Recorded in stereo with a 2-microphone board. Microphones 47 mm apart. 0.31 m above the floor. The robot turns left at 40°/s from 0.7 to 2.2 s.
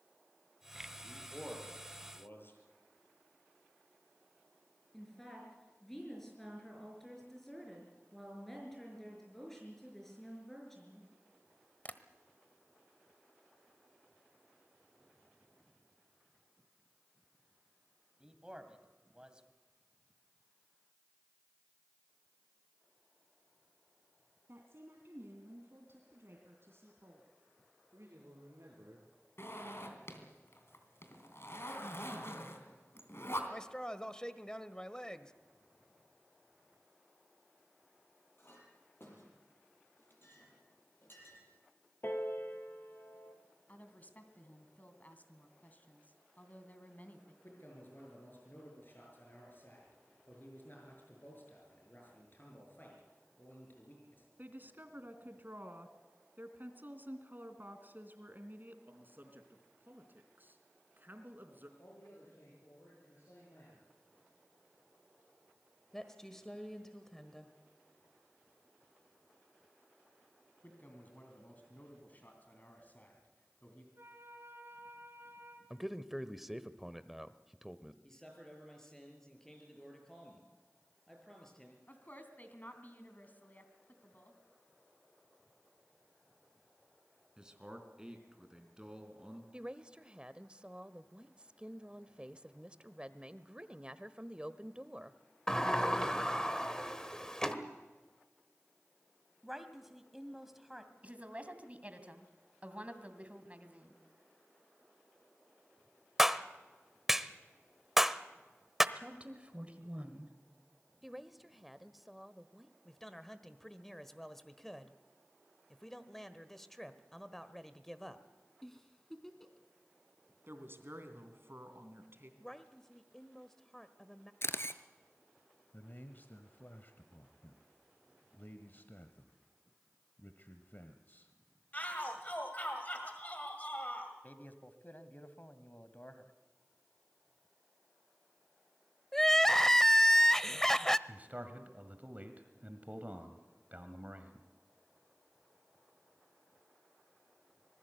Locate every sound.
1.0 s a man speaking: 10° left (ahead or behind), 6 m; by 2.6 s 55° left (ahead or behind), 6 m
4.9 s a woman speaking: 10° left (ahead or behind), 5.5 m
11.8 s tapping: 35° left (ahead or behind), 1.2 m
18.2 s a man speaking: 20° right (ahead or behind), 2.5 m
24.5 s a woman speaking: 60° right (ahead or behind), 2.5 m
27.9 s a man speaking: 70° right (ahead or behind), 5.5 m
29.4 s a zipper: 60° left (ahead or behind), 3 m
33.5 s a man speaking: 15° left (ahead or behind), 1.2 m
38.4 s a clink: 55° left (ahead or behind), 6.5 m
42.0 s a piano: 50° left (ahead or behind), 2.5 m
43.7 s a woman speaking: 35° left (ahead or behind), 2.5 m
47.4 s a man speaking: 45° left (ahead or behind), 6.5 m
54.4 s a woman speaking: 45° right (ahead or behind), 2.5 m
58.9 s a man speaking: 45° right (ahead or behind), 4 m
61.8 s a man speaking: 75° left (ahead or behind), 9 m
65.9 s a woman speaking: 10° left (ahead or behind), 1.5 m
70.6 s a man speaking: 40° left (ahead or behind), 3.5 m
74.0 s a flute: 55° right (ahead or behind), 3 m
75.7 s a man speaking: 5° right (ahead or behind), 1.0 m
78.0 s a man speaking: 10° left (ahead or behind), 6 m
81.9 s a woman speaking: 40° left (ahead or behind), 2.5 m
87.4 s a man speaking: 15° right (ahead or behind), 3.5 m
89.5 s a woman speaking: 25° right (ahead or behind), 0.9 m
95.5 s a sliding door: 15° left (ahead or behind), 1.6 m
99.4 s a woman speaking: 5° right (ahead or behind), 2.5 m
101.0 s a woman speaking: 30° right (ahead or behind), 2.5 m
106.2 s a clap: 5° right (ahead or behind), 0.8 m
109.0 s a woman speaking: 30° right (ahead or behind), 1.6 m
111.0 s a woman speaking: 5° right (ahead or behind), 0.9 m
112.8 s a man speaking: 5° left (ahead or behind), 1.2 m
118.6 s a giggle: 10° left (ahead or behind), 1.9 m
120.5 s a woman speaking: 55° right (ahead or behind), 3 m
122.4 s a woman speaking: 10° left (ahead or behind), 0.9 m
124.4 s a camera shutter: 60° left (ahead or behind), 1.2 m
125.7 s a man speaking: 45° left (ahead or behind), 1.2 m
131.7 s a shout: 35° left (ahead or behind), 1.8 m
134.2 s a man speaking: 40° left (ahead or behind), 1.6 m
139.1 s crying: 10° left (ahead or behind), 0.5 m
141.1 s a man speaking: 35° right (ahead or behind), 1.4 m